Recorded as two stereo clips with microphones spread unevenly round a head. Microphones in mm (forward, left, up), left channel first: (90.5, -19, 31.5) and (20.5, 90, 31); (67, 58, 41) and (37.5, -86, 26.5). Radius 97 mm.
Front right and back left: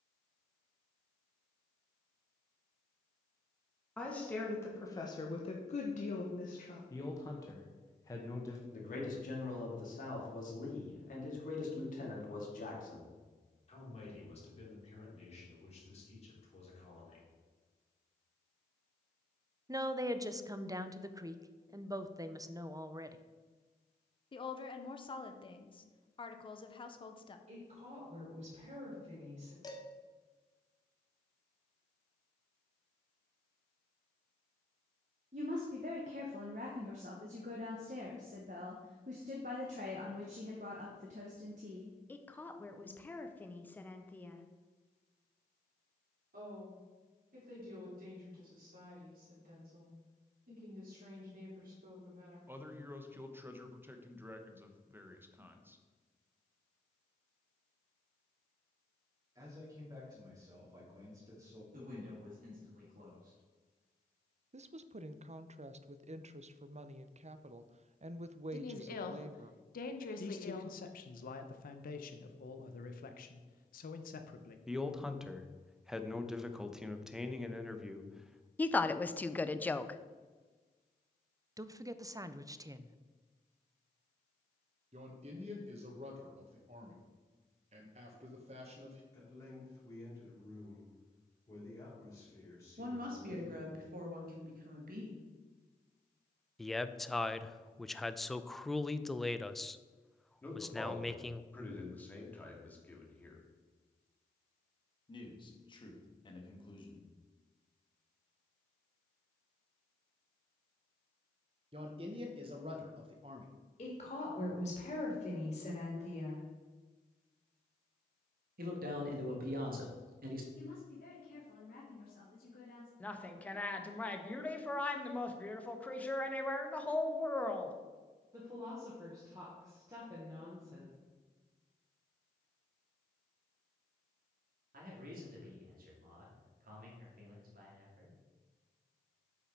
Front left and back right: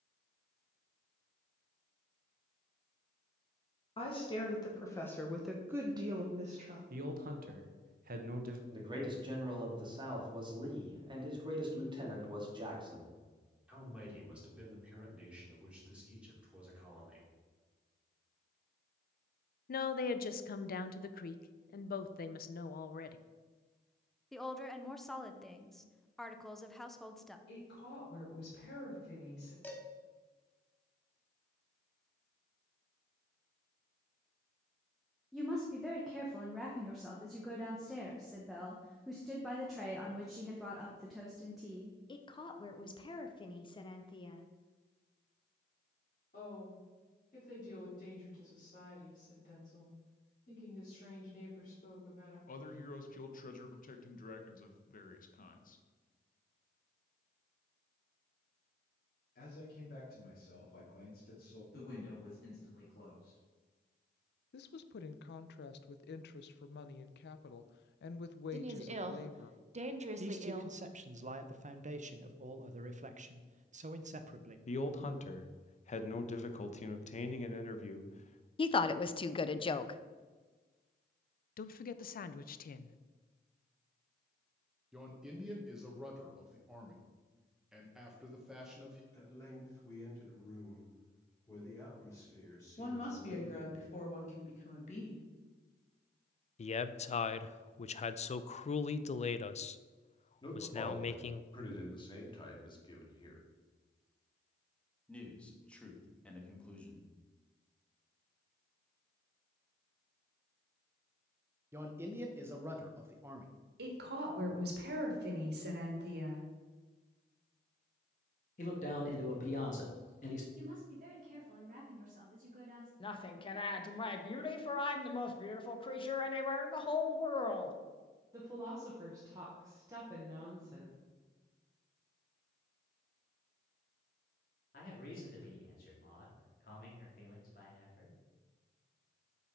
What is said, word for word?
I stared at the professor with a good deal of mistrust. The old hunter had no difficulty. The greatest general of the South was Lee, and his greatest lieutenant was Jackson. How mighty must have been the parent nation of which this Egypt was a colony. No, they had just come down to the creek, and both they must know already. The older and more solid things, articles of household stuff. A cobbler was paraphrased. You must be very careful in wrapping yourself as you go downstairs, said Belle, who stood by the tray on which she had brought up the toast and tea. A caught where it was paraffiny, said Anthea. Oh, if they deal with danger to society, said Denzel, thinking his strange neighbor spoke of anarchy. Other heroes killed treasure protecting dragons of various kinds. As I came back to myself, I glanced at Sol. The window was instantly closed. This was put in contrast with interest for money and capital, and with wages of labor. Dangerously These two ill. conceptions lie at the foundation of all other reflection, so inseparably. The old hunter had no difficulty in obtaining an interview. He thought it was too good a joke. Don't forget the sandwich tin. Yon Indian is a rudder of the army, and after the fashion of... At length we entered a room where the atmosphere seemed... One must be a grub before one can become a bee. The ebb tide, which had so cruelly delayed us, Note was now making... printed in the same type as given here. News, truth, and a conclusion. Yon Indian is a rudder of the army. It caught where it was paraffiny, said Anthea. He looked down into a piazza, and he said, You must be very careful in wrapping yourself as you go downstairs. Nothing can add to my beauty, for I'm the most beautiful creature anywhere in the whole world. The philosophers talk stuff and nonsense. I had reason to be, answered Maud, calming her feelings by an effort.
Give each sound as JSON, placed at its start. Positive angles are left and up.
{"t": 4.0, "sound": "a woman speaking", "azimuth_deg": 25, "distance_m": 1.9}
{"t": 6.9, "sound": "a man speaking", "azimuth_deg": -130, "distance_m": 1.1}
{"t": 8.7, "sound": "a man speaking", "azimuth_deg": -45, "distance_m": 2.5}
{"t": 13.7, "sound": "a man speaking", "azimuth_deg": -20, "distance_m": 4.0}
{"t": 19.7, "sound": "a woman speaking", "azimuth_deg": 60, "distance_m": 0.7}
{"t": 24.3, "sound": "a woman speaking", "azimuth_deg": -15, "distance_m": 0.9}
{"t": 27.5, "sound": "a woman speaking", "azimuth_deg": 95, "distance_m": 4.0}
{"t": 29.6, "sound": "dishes clattering", "azimuth_deg": 5, "distance_m": 1.5}
{"t": 35.3, "sound": "a woman speaking", "azimuth_deg": 170, "distance_m": 0.8}
{"t": 42.1, "sound": "a woman speaking", "azimuth_deg": 20, "distance_m": 0.8}
{"t": 46.3, "sound": "a woman speaking", "azimuth_deg": 125, "distance_m": 3.0}
{"t": 52.5, "sound": "a man speaking", "azimuth_deg": 50, "distance_m": 1.1}
{"t": 59.4, "sound": "a man speaking", "azimuth_deg": 65, "distance_m": 2.5}
{"t": 61.7, "sound": "a woman speaking", "azimuth_deg": 110, "distance_m": 2.5}
{"t": 64.5, "sound": "a woman speaking", "azimuth_deg": 85, "distance_m": 0.6}
{"t": 68.5, "sound": "a woman speaking", "azimuth_deg": -60, "distance_m": 0.9}
{"t": 70.2, "sound": "a man speaking", "azimuth_deg": -65, "distance_m": 0.9}
{"t": 74.7, "sound": "a man speaking", "azimuth_deg": 35, "distance_m": 0.9}
{"t": 78.6, "sound": "a woman speaking", "azimuth_deg": 20, "distance_m": 0.6}
{"t": 81.6, "sound": "a woman speaking", "azimuth_deg": 60, "distance_m": 0.6}
{"t": 84.9, "sound": "a man speaking", "azimuth_deg": 175, "distance_m": 1.3}
{"t": 89.1, "sound": "a man speaking", "azimuth_deg": 5, "distance_m": 4.0}
{"t": 92.8, "sound": "a woman speaking", "azimuth_deg": 130, "distance_m": 1.8}
{"t": 96.6, "sound": "a man speaking", "azimuth_deg": 30, "distance_m": 0.5}
{"t": 100.4, "sound": "a man speaking", "azimuth_deg": 20, "distance_m": 2.0}
{"t": 105.1, "sound": "a man speaking", "azimuth_deg": -5, "distance_m": 1.9}
{"t": 111.7, "sound": "a man speaking", "azimuth_deg": 180, "distance_m": 0.8}
{"t": 113.8, "sound": "a woman speaking", "azimuth_deg": -110, "distance_m": 1.9}
{"t": 118.6, "sound": "a man speaking", "azimuth_deg": 130, "distance_m": 1.7}
{"t": 120.5, "sound": "a woman speaking", "azimuth_deg": -75, "distance_m": 2.0}
{"t": 123.0, "sound": "a woman speaking", "azimuth_deg": 25, "distance_m": 1.2}
{"t": 128.3, "sound": "a woman speaking", "azimuth_deg": -170, "distance_m": 1.2}
{"t": 134.7, "sound": "a man speaking", "azimuth_deg": 125, "distance_m": 2.5}